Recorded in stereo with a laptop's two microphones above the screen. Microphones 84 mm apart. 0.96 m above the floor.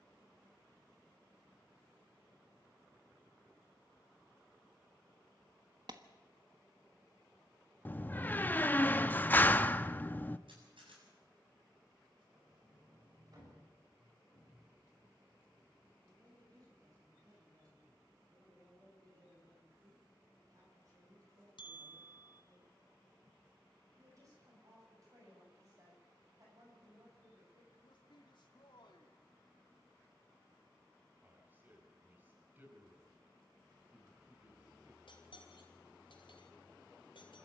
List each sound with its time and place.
5.9 s a clap: 55° right (ahead or behind), 1.4 m
7.8 s a door slam: 20° left (ahead or behind), 0.7 m
10.5 s a camera shutter: 85° right, 7.5 m
12.3 s a sliding door: 50° right (ahead or behind), 5.5 m
16.0 s a man speaking: 45° right (ahead or behind), 9.5 m
21.6 s a bell: 70° left (ahead or behind), 2.0 m
24.0 s a woman speaking: 40° right (ahead or behind), 7 m
27.7 s a man speaking: 70° left (ahead or behind), 2.5 m
31.2 s a man speaking: 25° right (ahead or behind), 7.5 m
35.1 s cutlery clinking: 80° left, 3 m